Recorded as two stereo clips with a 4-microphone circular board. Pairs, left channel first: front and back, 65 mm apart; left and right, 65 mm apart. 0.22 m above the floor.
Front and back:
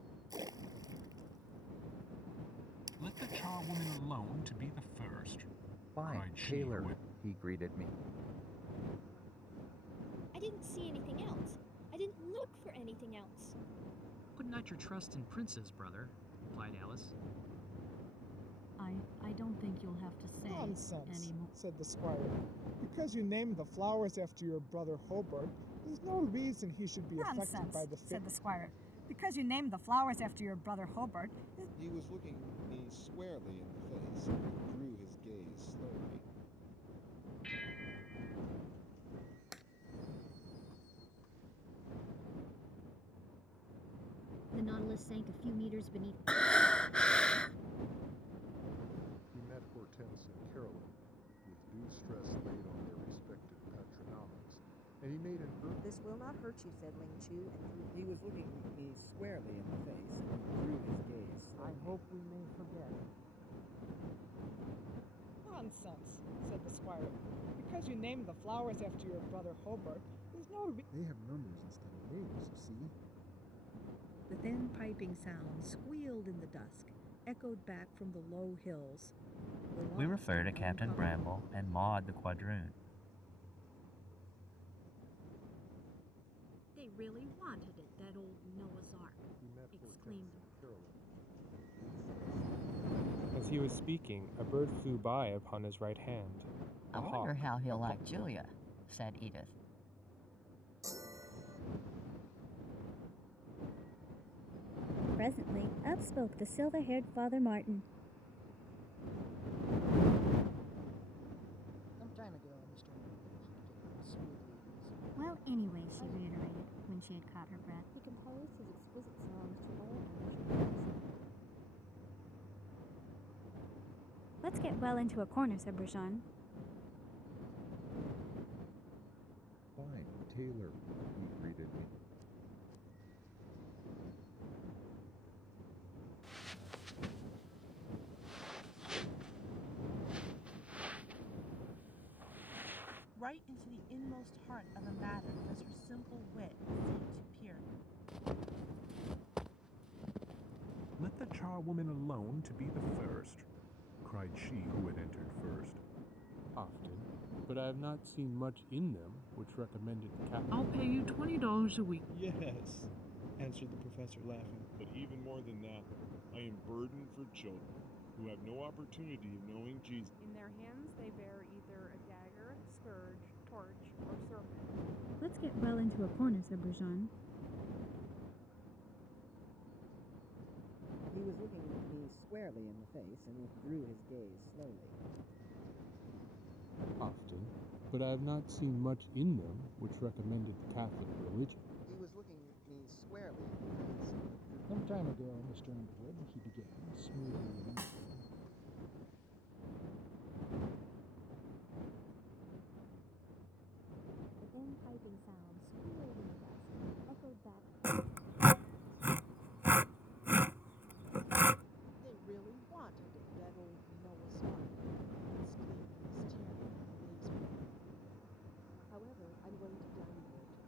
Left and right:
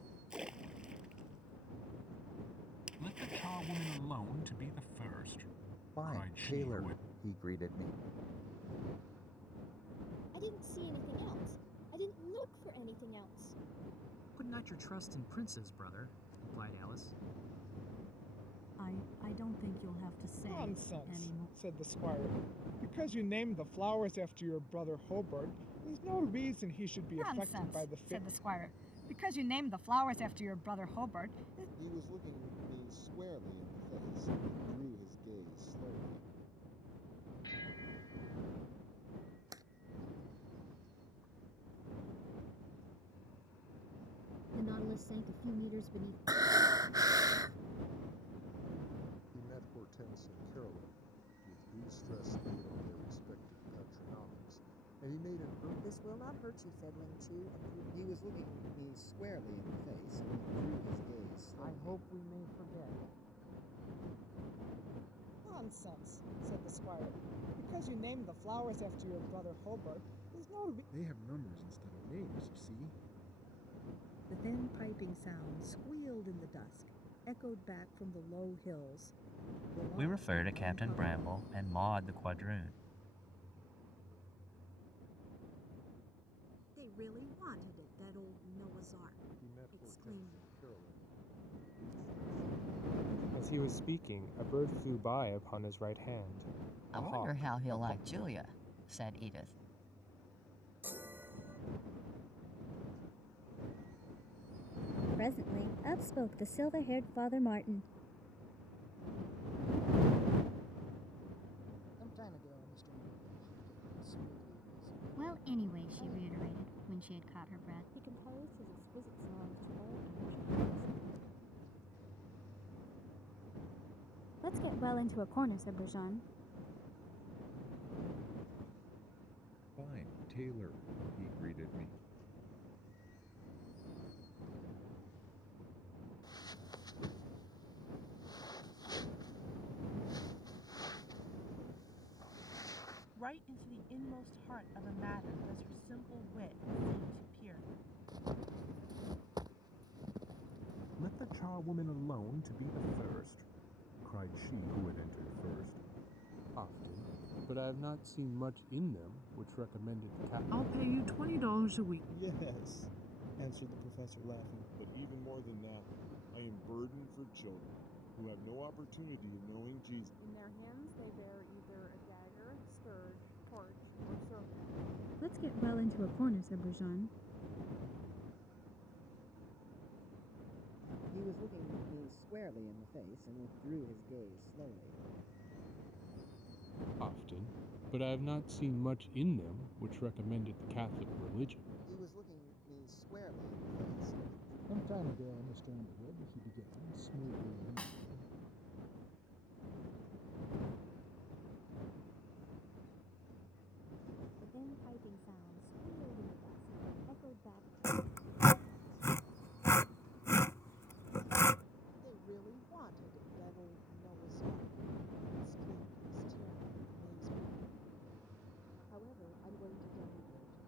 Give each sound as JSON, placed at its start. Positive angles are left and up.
{"t": 0.3, "sound": "a splash", "azimuth_deg": -165}
{"t": 3.0, "sound": "a man speaking", "azimuth_deg": 50}
{"t": 6.0, "sound": "a man speaking", "azimuth_deg": 110}
{"t": 10.3, "sound": "a woman speaking", "azimuth_deg": 85}
{"t": 14.4, "sound": "a man speaking", "azimuth_deg": 105}
{"t": 18.8, "sound": "a woman speaking", "azimuth_deg": 60}
{"t": 20.5, "sound": "a woman speaking", "azimuth_deg": 165}
{"t": 27.2, "sound": "a woman speaking", "azimuth_deg": -150}
{"t": 31.8, "sound": "a man speaking", "azimuth_deg": -90}
{"t": 37.4, "sound": "a bell", "azimuth_deg": 80}
{"t": 39.5, "sound": "tapping", "azimuth_deg": -95}
{"t": 44.5, "sound": "a woman speaking", "azimuth_deg": -95}
{"t": 46.3, "sound": "breathing", "azimuth_deg": -75}
{"t": 49.3, "sound": "a man speaking", "azimuth_deg": 110}
{"t": 55.8, "sound": "a woman speaking", "azimuth_deg": 75}
{"t": 57.9, "sound": "a man speaking", "azimuth_deg": 125}
{"t": 61.6, "sound": "a man speaking", "azimuth_deg": 130}
{"t": 65.5, "sound": "a woman speaking", "azimuth_deg": -110}
{"t": 70.9, "sound": "a man speaking", "azimuth_deg": 175}
{"t": 74.3, "sound": "a woman speaking", "azimuth_deg": 80}
{"t": 80.0, "sound": "a man speaking", "azimuth_deg": -15}
{"t": 86.8, "sound": "a woman speaking", "azimuth_deg": -115}
{"t": 89.4, "sound": "a man speaking", "azimuth_deg": 135}
{"t": 93.3, "sound": "a man speaking", "azimuth_deg": 125}
{"t": 96.9, "sound": "a woman speaking", "azimuth_deg": -15}
{"t": 100.8, "sound": "a chime", "azimuth_deg": -150}
{"t": 105.2, "sound": "a woman speaking", "azimuth_deg": 130}
{"t": 112.0, "sound": "a man speaking", "azimuth_deg": 70}
{"t": 115.2, "sound": "a woman speaking", "azimuth_deg": -150}
{"t": 118.0, "sound": "a woman speaking", "azimuth_deg": -140}
{"t": 124.4, "sound": "a woman speaking", "azimuth_deg": 85}
{"t": 129.8, "sound": "a man speaking", "azimuth_deg": 180}
{"t": 136.2, "sound": "footsteps", "azimuth_deg": 85}
{"t": 143.2, "sound": "a woman speaking", "azimuth_deg": 60}
{"t": 148.1, "sound": "footsteps", "azimuth_deg": -100}
{"t": 151.0, "sound": "a man speaking", "azimuth_deg": 95}
{"t": 156.6, "sound": "a man speaking", "azimuth_deg": -125}
{"t": 160.5, "sound": "a woman speaking", "azimuth_deg": -120}
{"t": 162.1, "sound": "a man speaking", "azimuth_deg": 75}
{"t": 164.8, "sound": "a man speaking", "azimuth_deg": 105}
{"t": 170.2, "sound": "a woman speaking", "azimuth_deg": 80}
{"t": 175.2, "sound": "a woman speaking", "azimuth_deg": 50}
{"t": 181.1, "sound": "a man speaking", "azimuth_deg": -135}
{"t": 187.0, "sound": "a man speaking", "azimuth_deg": 175}
{"t": 191.8, "sound": "a man speaking", "azimuth_deg": 70}
{"t": 194.7, "sound": "a man speaking", "azimuth_deg": -105}
{"t": 197.8, "sound": "a snare drum", "azimuth_deg": 155}
{"t": 204.4, "sound": "a woman speaking", "azimuth_deg": 140}
{"t": 207.8, "sound": "sawing", "azimuth_deg": 130}
{"t": 212.0, "sound": "a woman speaking", "azimuth_deg": 75}
{"t": 218.9, "sound": "a woman speaking", "azimuth_deg": 80}